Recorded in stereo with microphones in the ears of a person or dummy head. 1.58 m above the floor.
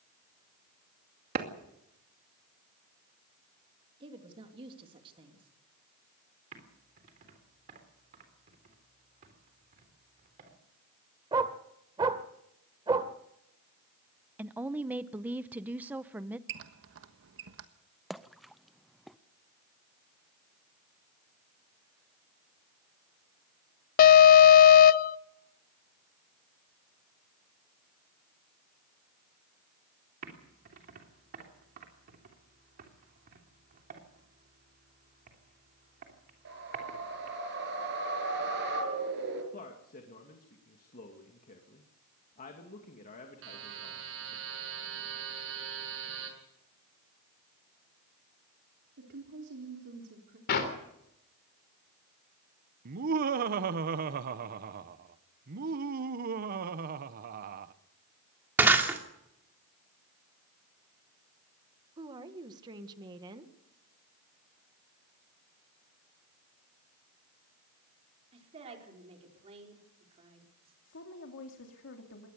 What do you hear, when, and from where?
1.4 s a clap: 50° right (ahead or behind), 2.5 m
4.0 s a woman speaking: 30° right (ahead or behind), 3 m
6.5 s typing on a keyboard: 40° right (ahead or behind), 3.5 m
11.3 s a dog barking: 20° right (ahead or behind), 1.3 m
14.4 s a woman speaking: 10° right (ahead or behind), 0.7 m
16.5 s a squeak: 65° right (ahead or behind), 1.3 m
18.1 s a splash: centre (ahead or behind), 0.6 m
24.0 s an alarm: 50° left (ahead or behind), 0.5 m
30.2 s typing on a keyboard: 50° right (ahead or behind), 3 m
36.5 s a whoosh: 60° right (ahead or behind), 6 m
39.5 s a man speaking: 40° left (ahead or behind), 2.5 m
43.4 s a buzzer: 70° right (ahead or behind), 7.5 m
49.0 s a woman speaking: 60° right (ahead or behind), 3.5 m
50.5 s a clap: 55° left (ahead or behind), 4 m
52.9 s laughter: 45° right (ahead or behind), 1.1 m
58.6 s breaking glass: 10° right (ahead or behind), 2.5 m
62.0 s a woman speaking: 25° right (ahead or behind), 1.7 m
68.3 s a woman speaking: 35° right (ahead or behind), 4.5 m
70.8 s a woman speaking: 65° left (ahead or behind), 3 m